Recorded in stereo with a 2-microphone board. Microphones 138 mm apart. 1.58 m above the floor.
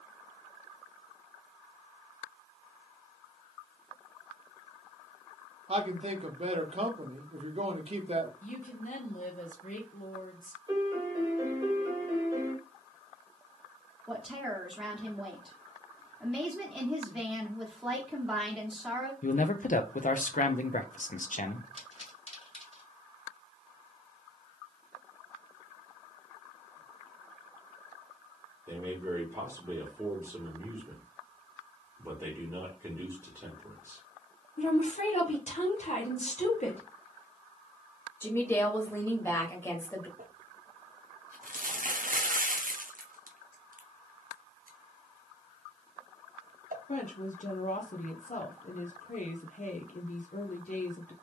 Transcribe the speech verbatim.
I can think of better company if you're going to keep that. You can then live as great lords. What terrors round him wait. Amazement in his van with flight combined and sorrow. You'll never put up with our scrambling breakfast, Miss Chen. They may very possibly afford some amusement, but they do not conduce to temperance. But I'm afraid I'll be tongue-tied and stupid. Jimmy Dale was leaning back against the door. French was generosity itself in his praise of Haig in these early days of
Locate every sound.
5.7 s a man speaking: 50° right (ahead or behind), 0.8 m
8.4 s a woman speaking: 70° left (ahead or behind), 0.7 m
10.7 s a piano: 25° right (ahead or behind), 1.3 m
14.1 s a woman speaking: 10° right (ahead or behind), 0.9 m
19.2 s a man speaking: 70° left (ahead or behind), 0.6 m
21.7 s a pop: 45° left (ahead or behind), 1.9 m
28.7 s a man speaking: 20° right (ahead or behind), 1.2 m
34.6 s a woman speaking: 60° left (ahead or behind), 1.4 m
38.2 s a woman speaking: 15° left (ahead or behind), 1.1 m
40.2 s crumpling: 85° right, 0.6 m
46.9 s a woman speaking: 65° left (ahead or behind), 0.6 m